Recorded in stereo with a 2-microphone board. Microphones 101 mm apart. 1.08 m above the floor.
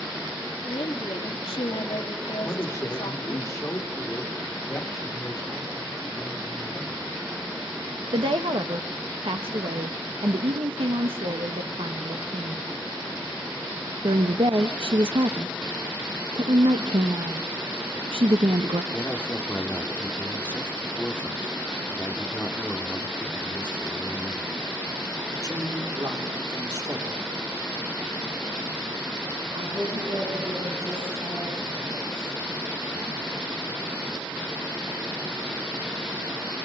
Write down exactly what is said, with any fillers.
Really? She never requested something? The day, however, passed away, and the evening came on slowly but finally came. During the day, she was happy. But when night came on, she began to grow. When I felt my life became a fortune, and I did not know how to keep it. Singing blind and steady.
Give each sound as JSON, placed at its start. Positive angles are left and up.
{"t": 0.7, "sound": "a woman speaking", "side_deg": 70, "distance_m": 2.5}
{"t": 2.4, "sound": "a man speaking", "side_deg": 30, "distance_m": 1.6}
{"t": 8.1, "sound": "a woman speaking", "side_deg": -70, "distance_m": 1.0}
{"t": 14.0, "sound": "a woman speaking", "side_deg": -65, "distance_m": 1.0}
{"t": 18.9, "sound": "a man speaking", "side_deg": 20, "distance_m": 2.0}
{"t": 25.3, "sound": "a man speaking", "side_deg": -50, "distance_m": 4.0}
{"t": 29.5, "sound": "a woman speaking", "side_deg": -85, "distance_m": 9.5}